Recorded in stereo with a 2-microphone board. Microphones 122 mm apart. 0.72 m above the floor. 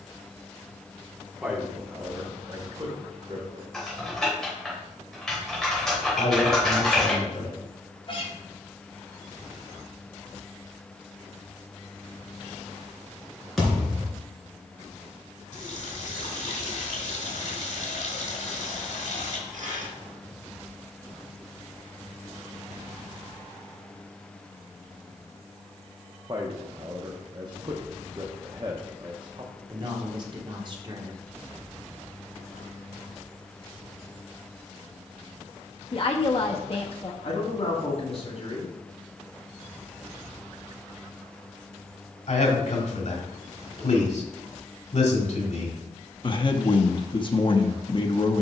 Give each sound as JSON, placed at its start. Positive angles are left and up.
{"t": 1.4, "sound": "a man speaking", "side_deg": -5, "distance_m": 1.9}
{"t": 3.7, "sound": "typing on a keyboard", "side_deg": 5, "distance_m": 3.0}
{"t": 6.2, "sound": "a man speaking", "side_deg": 40, "distance_m": 3.5}
{"t": 8.1, "sound": "a guitar", "side_deg": 40, "distance_m": 3.5}
{"t": 13.6, "sound": "a thud", "side_deg": 0, "distance_m": 2.5}
{"t": 15.5, "sound": "a running tap", "side_deg": 75, "distance_m": 1.7}
{"t": 19.5, "sound": "tearing paper", "side_deg": -80, "distance_m": 2.0}
{"t": 26.3, "sound": "a man speaking", "side_deg": -35, "distance_m": 0.7}
{"t": 29.7, "sound": "a man speaking", "side_deg": -35, "distance_m": 1.4}
{"t": 35.9, "sound": "a woman speaking", "side_deg": 45, "distance_m": 0.6}
{"t": 37.2, "sound": "a man speaking", "side_deg": 50, "distance_m": 1.8}
{"t": 42.3, "sound": "a man speaking", "side_deg": 65, "distance_m": 1.8}
{"t": 46.2, "sound": "a man speaking", "side_deg": 40, "distance_m": 0.7}